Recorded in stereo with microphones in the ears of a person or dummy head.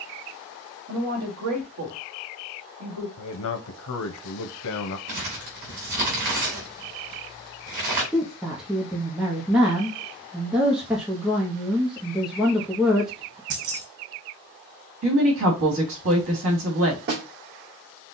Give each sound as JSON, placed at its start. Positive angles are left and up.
{"t": 0.9, "sound": "a woman speaking", "side_deg": -70, "distance_m": 2.5}
{"t": 3.2, "sound": "a man speaking", "side_deg": 85, "distance_m": 0.9}
{"t": 5.1, "sound": "crumpling", "side_deg": -50, "distance_m": 3.0}
{"t": 8.1, "sound": "a woman speaking", "side_deg": -5, "distance_m": 0.9}
{"t": 13.5, "sound": "keys jangling", "side_deg": -65, "distance_m": 1.3}
{"t": 15.0, "sound": "a woman speaking", "side_deg": -75, "distance_m": 2.5}
{"t": 17.1, "sound": "a snare drum", "side_deg": -60, "distance_m": 2.5}